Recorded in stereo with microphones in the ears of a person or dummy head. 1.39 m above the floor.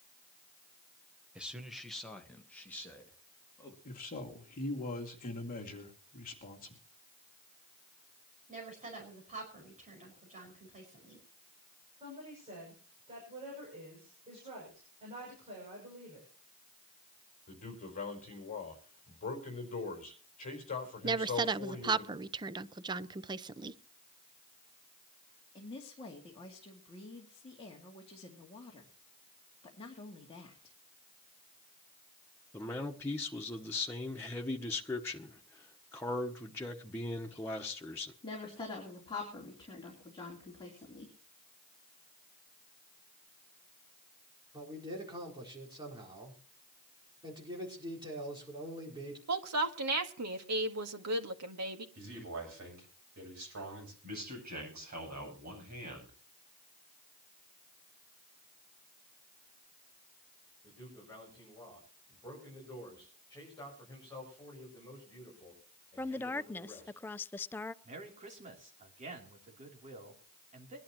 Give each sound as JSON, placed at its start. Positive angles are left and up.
{"t": 1.4, "sound": "a man speaking", "side_deg": -5, "distance_m": 1.1}
{"t": 3.9, "sound": "a man speaking", "side_deg": 40, "distance_m": 2.5}
{"t": 8.5, "sound": "a woman speaking", "side_deg": -35, "distance_m": 5.5}
{"t": 12.0, "sound": "a woman speaking", "side_deg": -30, "distance_m": 6.5}
{"t": 17.5, "sound": "a man speaking", "side_deg": 35, "distance_m": 4.0}
{"t": 21.0, "sound": "a woman speaking", "side_deg": -25, "distance_m": 0.7}
{"t": 25.6, "sound": "a woman speaking", "side_deg": 25, "distance_m": 2.0}
{"t": 32.5, "sound": "a man speaking", "side_deg": 10, "distance_m": 1.1}
{"t": 38.2, "sound": "a woman speaking", "side_deg": 25, "distance_m": 3.5}
{"t": 44.5, "sound": "a man speaking", "side_deg": -20, "distance_m": 5.0}
{"t": 49.3, "sound": "a woman speaking", "side_deg": -85, "distance_m": 1.9}
{"t": 52.0, "sound": "a man speaking", "side_deg": -60, "distance_m": 7.5}
{"t": 54.0, "sound": "a man speaking", "side_deg": -40, "distance_m": 9.5}
{"t": 60.6, "sound": "a man speaking", "side_deg": 15, "distance_m": 6.5}
{"t": 66.0, "sound": "a woman speaking", "side_deg": 10, "distance_m": 0.7}
{"t": 67.8, "sound": "a man speaking", "side_deg": -35, "distance_m": 3.5}